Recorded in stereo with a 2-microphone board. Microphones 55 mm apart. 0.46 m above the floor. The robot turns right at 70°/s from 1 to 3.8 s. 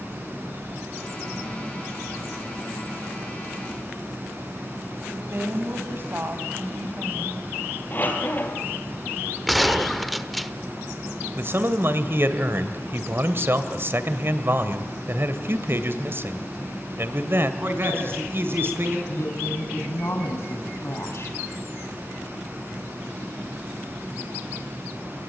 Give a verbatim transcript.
Vendo e faço. With some of the money he had earned, he bought himself a second-hand volume that had a few pages missing. And with that... Boy, that is the easiest thing to do in economics.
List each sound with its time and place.
5.1 s a woman speaking: 45° right (ahead or behind), 3 m
7.9 s a squeak: 35° left (ahead or behind), 2.5 m
9.5 s a gunshot: centre (ahead or behind), 1.0 m
11.3 s a man speaking: 45° right (ahead or behind), 1.8 m
17.6 s a man speaking: 40° right (ahead or behind), 3.5 m
19.1 s a woman speaking: 50° left (ahead or behind), 3 m